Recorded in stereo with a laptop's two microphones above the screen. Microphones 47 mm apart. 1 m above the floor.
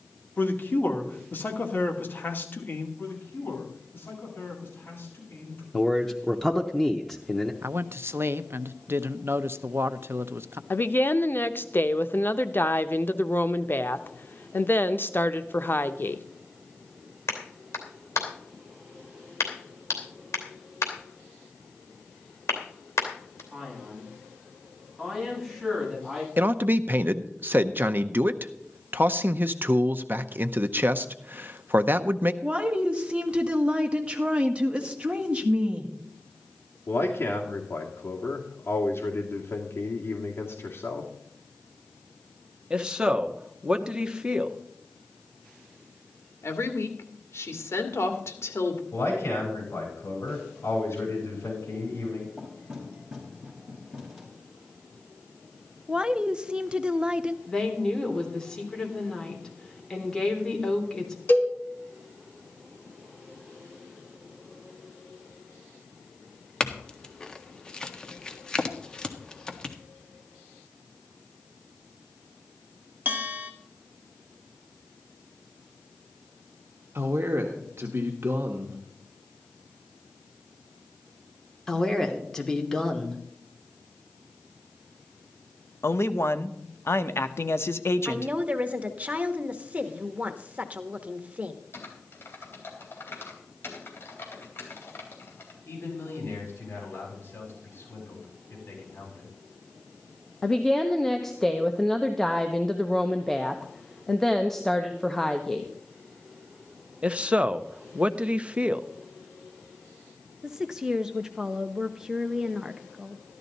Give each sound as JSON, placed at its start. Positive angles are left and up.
{"t": 0.4, "sound": "a man speaking", "side_deg": 40, "distance_m": 2.5}
{"t": 3.0, "sound": "a man speaking", "side_deg": 50, "distance_m": 9.5}
{"t": 5.7, "sound": "a man speaking", "side_deg": 0, "distance_m": 0.7}
{"t": 7.6, "sound": "a man speaking", "side_deg": -55, "distance_m": 0.6}
{"t": 10.7, "sound": "a woman speaking", "side_deg": 50, "distance_m": 0.6}
{"t": 17.3, "sound": "a clap", "side_deg": 70, "distance_m": 2.5}
{"t": 23.5, "sound": "a man speaking", "side_deg": -5, "distance_m": 9.5}
{"t": 26.4, "sound": "a man speaking", "side_deg": -45, "distance_m": 0.6}
{"t": 32.4, "sound": "a woman speaking", "side_deg": -25, "distance_m": 1.9}
{"t": 36.9, "sound": "a man speaking", "side_deg": 60, "distance_m": 2.5}
{"t": 42.7, "sound": "a man speaking", "side_deg": -20, "distance_m": 1.4}
{"t": 46.4, "sound": "a woman speaking", "side_deg": 70, "distance_m": 2.0}
{"t": 48.9, "sound": "a man speaking", "side_deg": 60, "distance_m": 9.5}
{"t": 52.4, "sound": "knocking", "side_deg": -10, "distance_m": 5.0}
{"t": 55.9, "sound": "a woman speaking", "side_deg": -20, "distance_m": 0.6}
{"t": 57.5, "sound": "a woman speaking", "side_deg": 15, "distance_m": 3.5}
{"t": 61.3, "sound": "a cowbell", "side_deg": 45, "distance_m": 3.5}
{"t": 66.6, "sound": "a clink", "side_deg": 15, "distance_m": 1.4}
{"t": 73.0, "sound": "a bell", "side_deg": -40, "distance_m": 2.0}
{"t": 77.0, "sound": "a man speaking", "side_deg": -60, "distance_m": 1.4}
{"t": 81.7, "sound": "a man speaking", "side_deg": 10, "distance_m": 2.5}
{"t": 85.8, "sound": "a man speaking", "side_deg": 65, "distance_m": 0.9}
{"t": 88.0, "sound": "a woman speaking", "side_deg": -30, "distance_m": 1.1}
{"t": 91.7, "sound": "typing on a keyboard", "side_deg": 50, "distance_m": 3.5}
{"t": 95.7, "sound": "a man speaking", "side_deg": 55, "distance_m": 7.5}
{"t": 100.4, "sound": "a woman speaking", "side_deg": 5, "distance_m": 1.1}
{"t": 107.0, "sound": "a man speaking", "side_deg": -25, "distance_m": 0.8}
{"t": 110.4, "sound": "a woman speaking", "side_deg": -15, "distance_m": 0.7}